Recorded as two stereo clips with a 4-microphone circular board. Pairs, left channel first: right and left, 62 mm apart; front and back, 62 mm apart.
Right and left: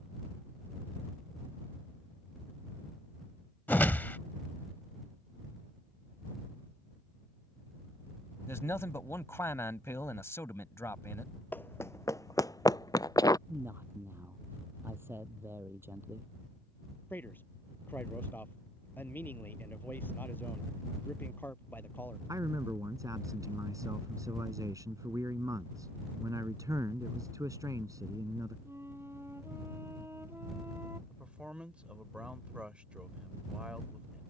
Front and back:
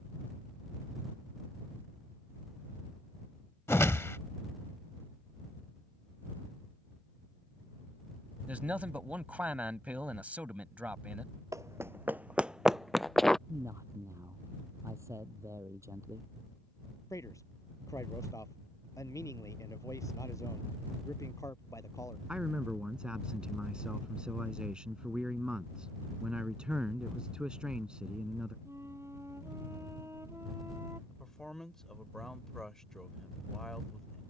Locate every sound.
3.7 s a whoosh: 35° right
8.5 s a man speaking: 120° right
11.5 s running footsteps: 150° right; by 13.4 s 85° right
13.5 s a man speaking: 140° left
17.1 s a man speaking: 30° right
22.3 s a man speaking: 105° left
28.6 s a flute: 140° left
31.1 s a man speaking: 65° left